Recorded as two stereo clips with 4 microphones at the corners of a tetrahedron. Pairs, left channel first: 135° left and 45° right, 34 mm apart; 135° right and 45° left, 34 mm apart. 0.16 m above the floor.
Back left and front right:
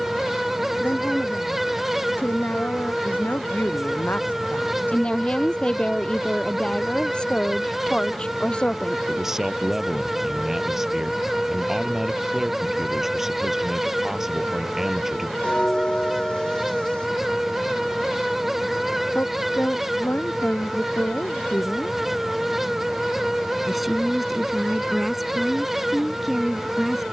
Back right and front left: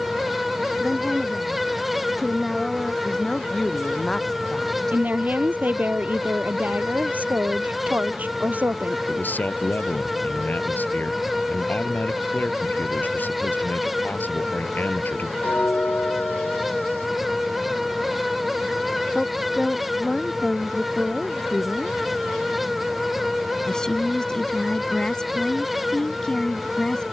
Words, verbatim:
Then Annabelle, to narrower is no beauty in that spot. In their hands they bear either a dagger, scourge, torch, or serpent. It was self-leveling in an atmosphere, and automatic flare computers were supposed to make it possible for an amateur to... Folks don't learn things with toys, do they? If she used a dry grass blade, he carried grass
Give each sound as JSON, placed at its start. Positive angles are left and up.
{"t": 0.8, "sound": "a woman speaking", "azimuth_deg": 130}
{"t": 3.0, "sound": "a woman speaking", "azimuth_deg": 145}
{"t": 4.9, "sound": "a woman speaking", "azimuth_deg": 75}
{"t": 9.1, "sound": "a man speaking", "azimuth_deg": -120}
{"t": 15.4, "sound": "a bell", "azimuth_deg": -165}
{"t": 19.1, "sound": "a woman speaking", "azimuth_deg": 140}
{"t": 23.7, "sound": "a woman speaking", "azimuth_deg": -120}